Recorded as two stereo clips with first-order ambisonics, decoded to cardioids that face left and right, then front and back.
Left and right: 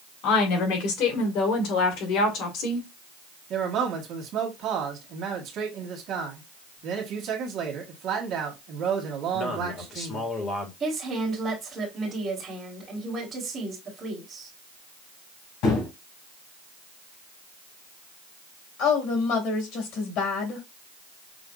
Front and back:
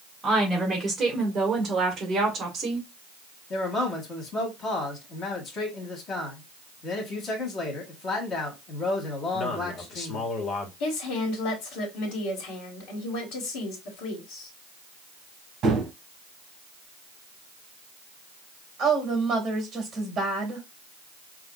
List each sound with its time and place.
0.2 s a woman speaking: 100° left, 2.5 m; by 2.9 s 125° left, 1.7 m
3.5 s a man speaking: 55° right, 1.7 m
9.3 s a man speaking: 40° left, 1.7 m
10.8 s a woman speaking: 10° right, 1.8 m
15.6 s a gunshot: 120° left, 2.5 m
18.8 s a woman speaking: 110° left, 2.5 m